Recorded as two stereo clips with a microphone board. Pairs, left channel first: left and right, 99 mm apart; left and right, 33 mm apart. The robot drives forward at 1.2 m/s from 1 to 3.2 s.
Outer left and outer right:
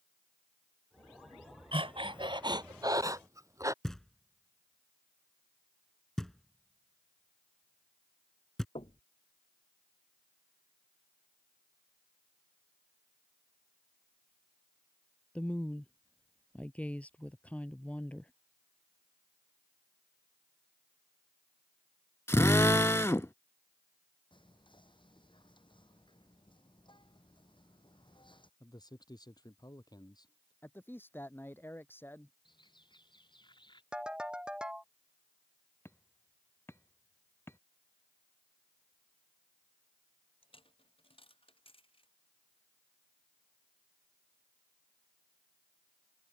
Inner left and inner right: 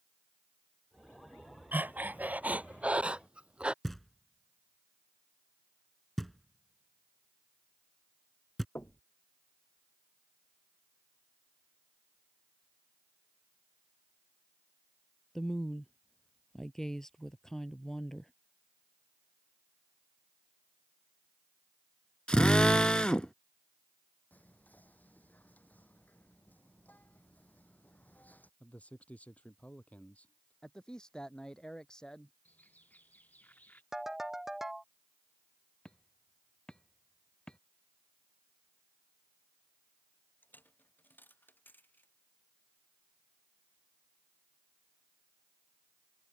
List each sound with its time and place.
1.7 s breathing: 60° right (ahead or behind); by 3.7 s 35° right (ahead or behind)
3.8 s knocking: 5° left (ahead or behind)
8.8 s knocking: 80° left
15.3 s a woman speaking: 15° left (ahead or behind)
22.3 s a drill: 25° left (ahead or behind)
24.3 s whispering: 55° left (ahead or behind)
28.6 s a man speaking: 40° left (ahead or behind)
30.6 s a man speaking: 20° left (ahead or behind)
32.5 s a bird: 50° left (ahead or behind)
33.9 s a ringtone: 10° right (ahead or behind)
35.9 s hammering: 25° left (ahead or behind)
40.4 s a dropped coin: 65° left (ahead or behind)